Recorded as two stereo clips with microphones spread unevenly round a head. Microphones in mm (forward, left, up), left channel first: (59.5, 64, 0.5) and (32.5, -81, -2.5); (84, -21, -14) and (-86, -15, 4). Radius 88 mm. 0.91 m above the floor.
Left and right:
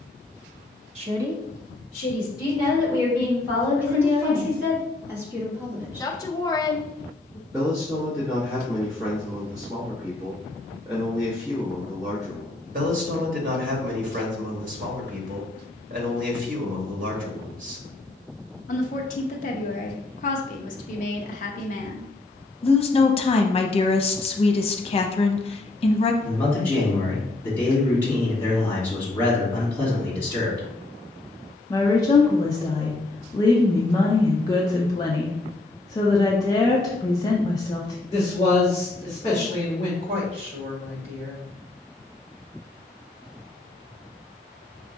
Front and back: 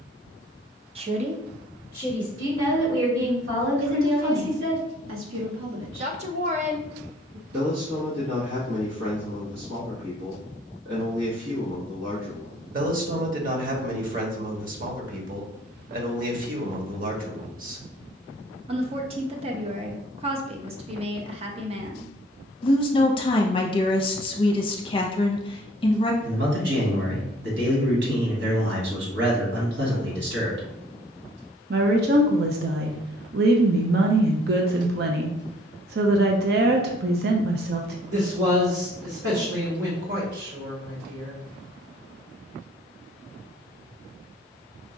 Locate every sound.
0.9 s a woman speaking: 130° right, 0.8 m; by 2.3 s 90° left, 1.3 m
2.4 s a woman speaking: 175° left, 2.5 m
3.8 s a woman speaking: straight behind, 1.9 m
6.0 s a woman speaking: 140° left, 0.7 m
7.5 s a man speaking: 170° left, 1.7 m
12.7 s a man speaking: 145° right, 1.3 m
18.7 s a woman speaking: 120° left, 0.7 m
22.6 s a woman speaking: 45° left, 0.8 m
26.2 s a man speaking: 155° left, 2 m
31.7 s a woman speaking: 150° left, 0.5 m
38.1 s a man speaking: 150° left, 1.4 m
40.0 s a woman speaking: 150° right, 1.4 m